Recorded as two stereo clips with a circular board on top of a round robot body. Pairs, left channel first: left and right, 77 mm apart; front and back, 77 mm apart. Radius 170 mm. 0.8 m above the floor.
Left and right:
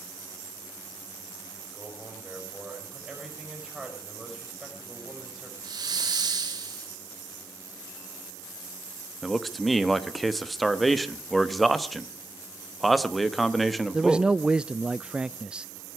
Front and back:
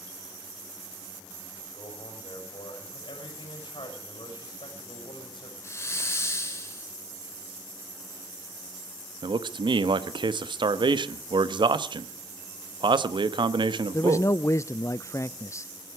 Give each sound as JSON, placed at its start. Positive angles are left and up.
{"t": 1.7, "sound": "a man speaking", "azimuth_deg": -10, "distance_m": 6.0}
{"t": 5.6, "sound": "a hiss", "azimuth_deg": -55, "distance_m": 0.6}
{"t": 9.2, "sound": "a man speaking", "azimuth_deg": 180, "distance_m": 1.1}
{"t": 13.9, "sound": "a man speaking", "azimuth_deg": -20, "distance_m": 0.5}